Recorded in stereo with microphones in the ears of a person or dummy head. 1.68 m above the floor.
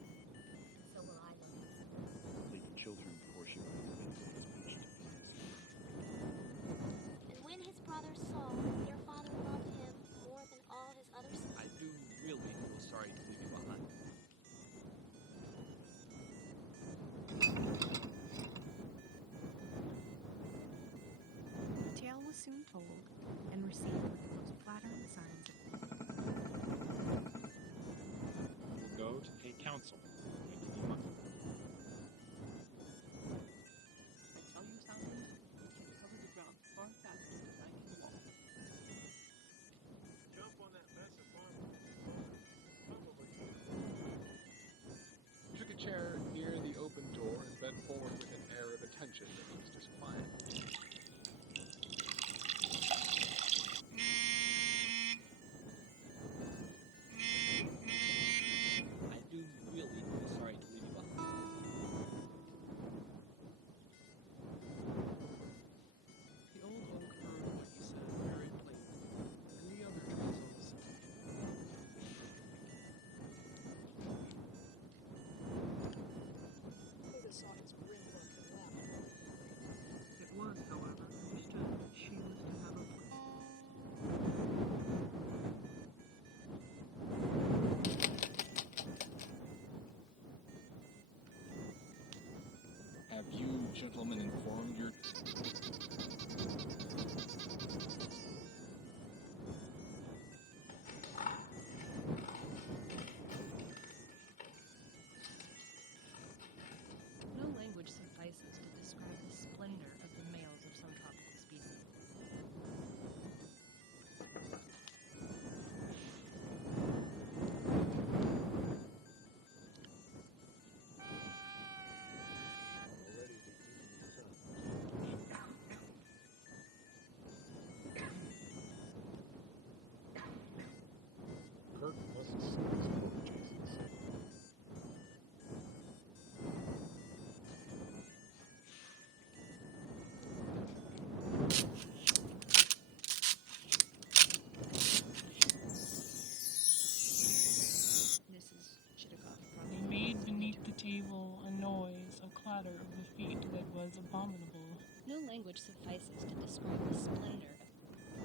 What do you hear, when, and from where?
0.8 s a woman speaking: 80° right
2.5 s a man speaking: 10° left (ahead or behind)
7.3 s a woman speaking: 5° right (ahead or behind)
11.6 s a man speaking: 80° right
17.3 s dishes clattering: 20° right (ahead or behind)
21.9 s a woman speaking: 60° right (ahead or behind)
25.7 s a gunshot: 15° left (ahead or behind)
28.8 s a man speaking: 35° right (ahead or behind)
34.4 s a woman speaking: 70° right (ahead or behind)
40.2 s a man speaking: 65° right (ahead or behind)
45.5 s a man speaking: 25° right (ahead or behind)
50.4 s dripping: 35° right (ahead or behind)
53.9 s a car horn: 75° right (ahead or behind)
59.1 s a man speaking: 35° right (ahead or behind)
61.2 s a guitar: 70° right (ahead or behind)
66.5 s a woman speaking: 60° left (ahead or behind)
77.1 s a woman speaking: 40° left (ahead or behind)
80.2 s a woman speaking: 60° right (ahead or behind)
83.1 s a guitar: 80° right
87.8 s a bird: 40° left (ahead or behind)
93.1 s a man speaking: 30° left (ahead or behind)
95.0 s a squeak: 65° right (ahead or behind)
100.7 s scissors: 40° left (ahead or behind)
107.3 s a woman speaking: 75° right (ahead or behind)
114.2 s knocking: 45° left (ahead or behind)
121.0 s a trumpet: 20° right (ahead or behind)
123.0 s a man speaking: 35° left (ahead or behind)
125.3 s a cough: 85° right
131.8 s a man speaking: 50° right (ahead or behind)
141.5 s a camera shutter: 85° right
145.7 s a chime: 60° left (ahead or behind)
148.3 s a woman speaking: 50° right (ahead or behind)
149.7 s a woman speaking: 35° left (ahead or behind)
155.1 s a woman speaking: 30° right (ahead or behind)